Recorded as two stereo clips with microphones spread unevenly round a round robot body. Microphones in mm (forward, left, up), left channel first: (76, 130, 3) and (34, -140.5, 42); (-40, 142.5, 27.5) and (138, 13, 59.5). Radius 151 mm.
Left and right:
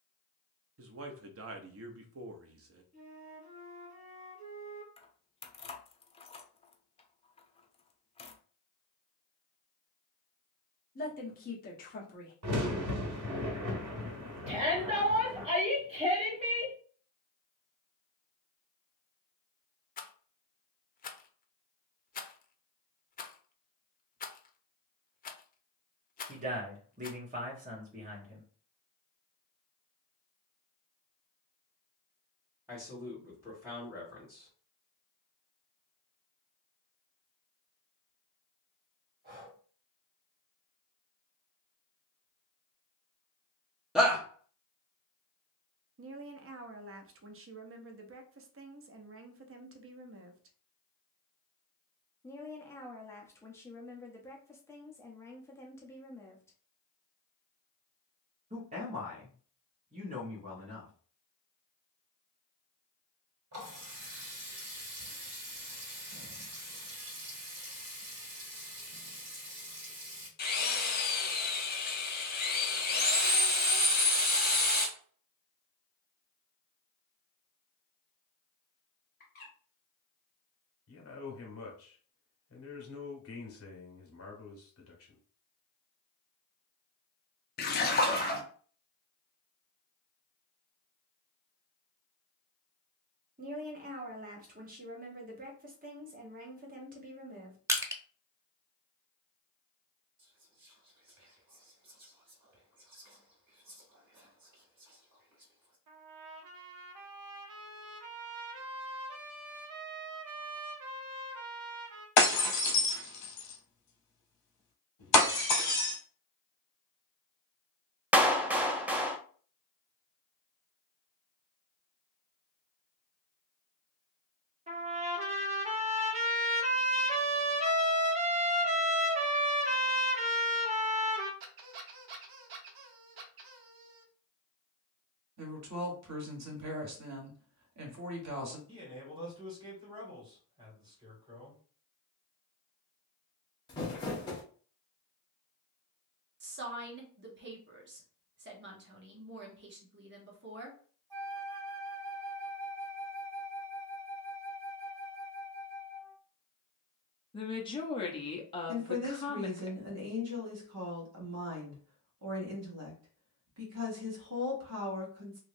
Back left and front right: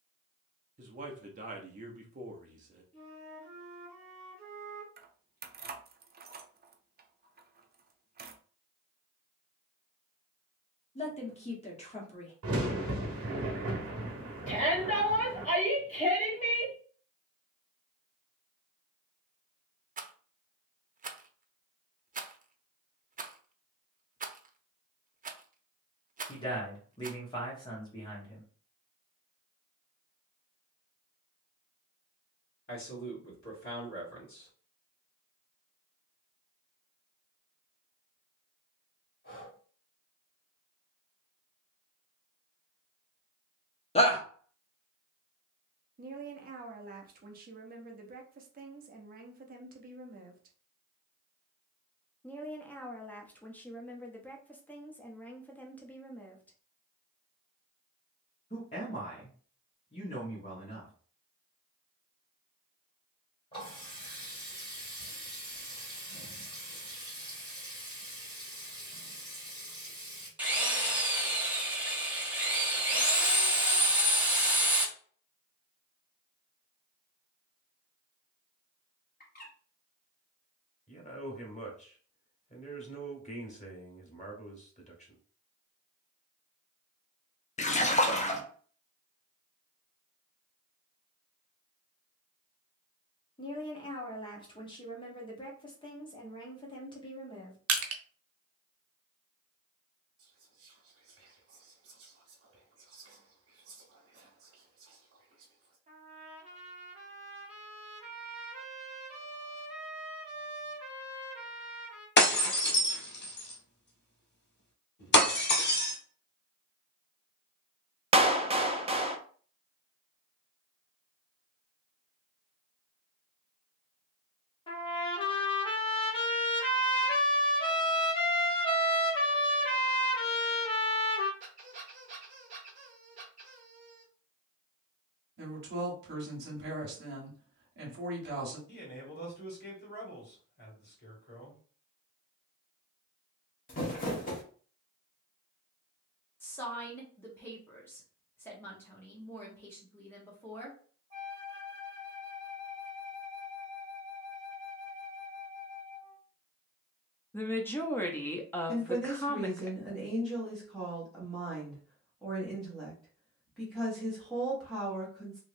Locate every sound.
0.8 s a man speaking: 85° right, 0.8 m
2.9 s a flute: 150° right, 1.2 m
5.0 s keys jangling: 15° left, 0.6 m
10.9 s a woman speaking: 110° left, 1.5 m
12.4 s a crack: 70° right, 1.2 m
14.5 s a shout: 170° right, 1.7 m
20.0 s a rattle: 25° left, 0.6 m
26.3 s a man speaking: 160° right, 1.1 m
32.7 s a man speaking: 170° left, 1.9 m
39.2 s breathing: 165° right, 1.4 m
44.0 s a shout: 165° left, 0.8 m
46.0 s a woman speaking: 75° right, 0.7 m
52.2 s a woman speaking: 105° left, 0.7 m
58.5 s a man speaking: 170° right, 1.1 m
63.5 s a running tap: 145° right, 1.5 m
70.4 s a drill: 55° left, 1.2 m
79.2 s a bird: 120° left, 1.2 m
80.9 s a man speaking: 95° left, 1.6 m
87.6 s a splash: 110° left, 0.6 m
93.4 s a woman speaking: 160° right, 0.8 m
97.7 s crushing: 20° right, 0.8 m
100.2 s whispering: 75° right, 1.3 m
105.9 s a trumpet: 105° right, 0.7 m
112.2 s breaking glass: 100° left, 1.5 m
118.1 s a clap: straight ahead, 0.6 m
124.7 s a trumpet: 165° right, 0.8 m
131.4 s a squeak: 100° right, 0.7 m
135.4 s a woman speaking: 80° right, 1.4 m
138.7 s a man speaking: straight behind, 1.6 m
143.7 s crumpling: 140° left, 1.2 m
146.4 s a woman speaking: 145° right, 0.9 m
151.1 s a flute: 105° right, 0.9 m
157.3 s a woman speaking: 95° left, 0.6 m
158.7 s a woman speaking: 135° right, 1.3 m